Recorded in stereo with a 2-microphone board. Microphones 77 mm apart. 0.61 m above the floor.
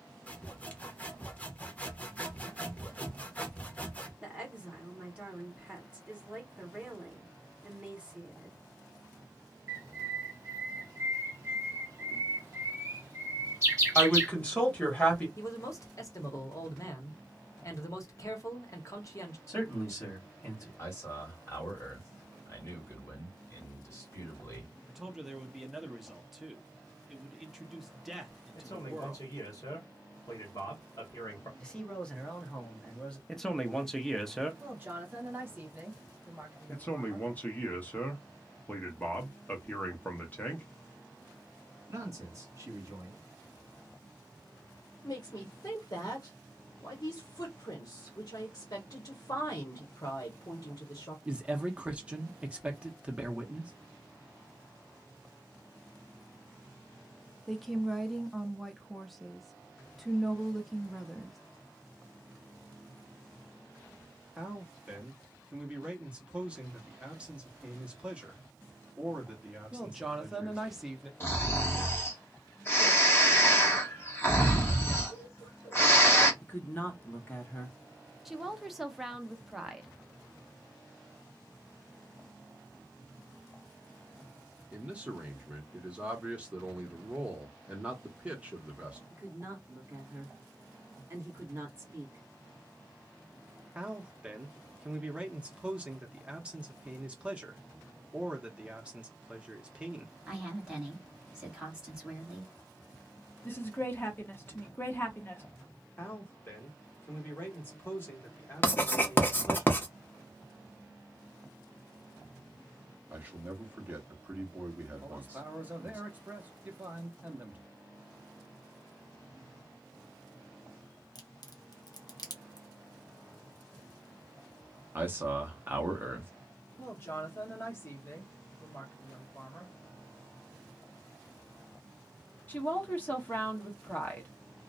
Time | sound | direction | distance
0.3 | sawing | 20° left (ahead or behind) | 0.6 m
4.2 | a woman speaking | 15° right (ahead or behind) | 1.3 m
9.7 | a bird | 35° right (ahead or behind) | 1.2 m
13.9 | a woman speaking | 20° left (ahead or behind) | 1.2 m
15.4 | a man speaking | 45° left (ahead or behind) | 0.9 m
19.5 | a man speaking | 40° left (ahead or behind) | 1.0 m
20.8 | a man speaking | 40° left (ahead or behind) | 1.5 m
24.9 | a man speaking | centre (ahead or behind) | 0.7 m
28.6 | a man speaking | 50° left (ahead or behind) | 1.0 m
31.6 | a man speaking | 15° left (ahead or behind) | 0.8 m
33.3 | a man speaking | 5° left (ahead or behind) | 0.5 m
34.6 | a woman speaking | 25° right (ahead or behind) | 1.2 m
36.7 | a man speaking | 20° left (ahead or behind) | 0.7 m
41.9 | a man speaking | 40° right (ahead or behind) | 1.4 m
45.0 | a woman speaking | 55° left (ahead or behind) | 0.9 m
51.2 | a man speaking | 15° right (ahead or behind) | 0.6 m
57.5 | a woman speaking | centre (ahead or behind) | 0.6 m
64.4 | a man speaking | 15° right (ahead or behind) | 0.8 m
69.7 | a woman speaking | centre (ahead or behind) | 0.6 m
71.2 | snoring | 30° left (ahead or behind) | 1.0 m
76.4 | a woman speaking | 30° left (ahead or behind) | 0.7 m
78.2 | a woman speaking | centre (ahead or behind) | 0.6 m
84.7 | a man speaking | 15° right (ahead or behind) | 0.9 m
89.1 | a woman speaking | 35° right (ahead or behind) | 1.5 m
93.8 | a man speaking | 15° right (ahead or behind) | 0.7 m
100.3 | a woman speaking | 10° right (ahead or behind) | 1.5 m
103.5 | a woman speaking | 30° left (ahead or behind) | 0.6 m
106.0 | a man speaking | 30° left (ahead or behind) | 1.2 m
108.6 | writing | 25° left (ahead or behind) | 0.6 m
113.1 | a man speaking | 20° right (ahead or behind) | 0.8 m
115.0 | a man speaking | 20° right (ahead or behind) | 0.6 m
121.2 | a crack | 60° left (ahead or behind) | 0.6 m
125.0 | a man speaking | 25° right (ahead or behind) | 0.7 m
126.8 | a woman speaking | 30° left (ahead or behind) | 0.9 m
132.5 | a woman speaking | 25° left (ahead or behind) | 0.7 m